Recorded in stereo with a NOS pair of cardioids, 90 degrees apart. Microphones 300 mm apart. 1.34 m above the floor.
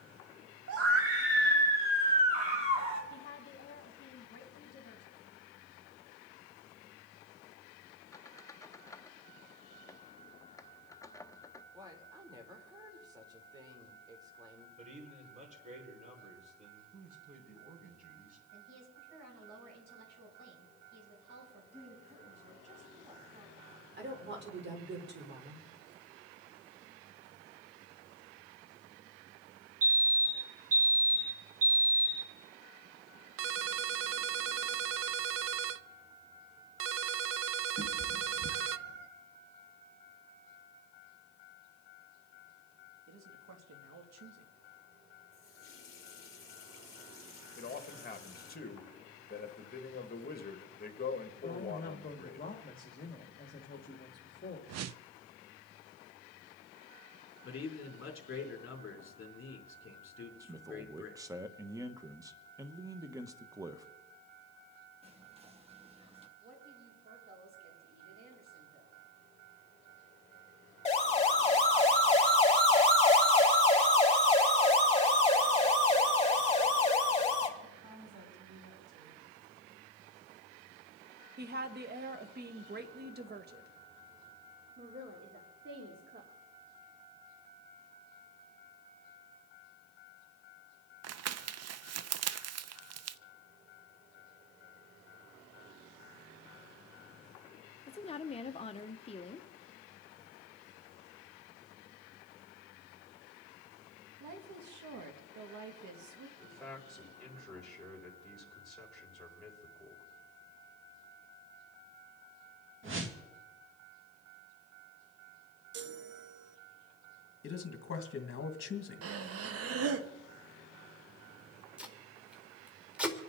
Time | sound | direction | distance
0.7 | a scream | 50° right | 1.9 m
3.1 | a woman speaking | 45° left | 2 m
8.1 | a squeak | 10° left | 0.8 m
11.7 | a woman speaking | 15° right | 3.5 m
14.8 | a man speaking | 25° right | 5.5 m
16.9 | a man speaking | 30° right | 6 m
18.5 | a woman speaking | 55° right | 7 m
21.7 | a woman speaking | 25° right | 9 m
24.0 | a woman speaking | 35° right | 4 m
29.8 | a fire alarm | 45° right | 6.5 m
33.4 | a ringtone | 50° right | 0.6 m
37.8 | a cat meowing | 40° right | 4 m
43.1 | a man speaking | 60° right | 2.5 m
45.3 | a running tap | 45° left | 3.5 m
47.6 | a man speaking | 30° left | 2 m
51.4 | a woman speaking | 30° left | 2.0 m
54.7 | a whoosh | 60° right | 0.6 m
57.5 | a man speaking | 40° left | 3.5 m
60.4 | a man speaking | 10° right | 1.4 m
65.0 | whispering | 20° right | 2.5 m
66.4 | a woman speaking | 30° right | 9 m
70.8 | a siren | 20° left | 4 m
77.6 | a woman speaking | 40° right | 8 m
81.4 | a woman speaking | 35° right | 1.6 m
84.8 | a woman speaking | 35° right | 3 m
91.0 | crumpling | 60° right | 0.7 m
97.9 | a woman speaking | 20° left | 0.7 m
104.2 | a woman speaking | 70° right | 2.5 m
106.4 | a man speaking | straight ahead | 4.5 m
112.8 | a whoosh | 40° right | 2.5 m
115.7 | a chime | 40° right | 0.8 m
117.4 | a man speaking | 45° left | 2 m
119.0 | breathing | 55° right | 1.2 m
121.8 | tape being pulled | 5° right | 2 m